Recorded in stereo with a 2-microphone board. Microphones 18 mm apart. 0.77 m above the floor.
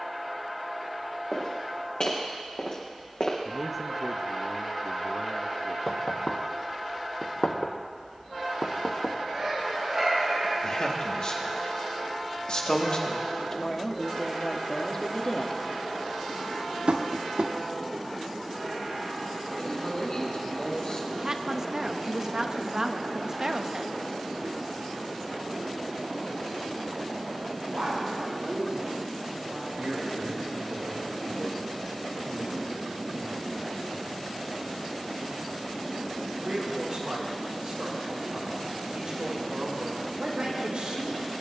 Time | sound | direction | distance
1.3 | footsteps | 55° left (ahead or behind) | 3.5 m
3.5 | a man speaking | 5° right (ahead or behind) | 0.6 m
5.9 | knocking | 55° left (ahead or behind) | 0.6 m
9.3 | laughter | 45° right (ahead or behind) | 4.5 m
10.6 | a man speaking | 50° left (ahead or behind) | 1.7 m
13.4 | a woman speaking | 35° left (ahead or behind) | 1.0 m
16.9 | tapping | 85° right | 0.6 m
19.6 | a man speaking | 65° left (ahead or behind) | 3 m
21.1 | a woman speaking | 25° right (ahead or behind) | 0.5 m
27.7 | a woman speaking | 45° right (ahead or behind) | 4.5 m
29.8 | a man speaking | 70° right (ahead or behind) | 3 m
36.4 | a man speaking | 50° right (ahead or behind) | 2.5 m
40.2 | a woman speaking | 75° right (ahead or behind) | 2.5 m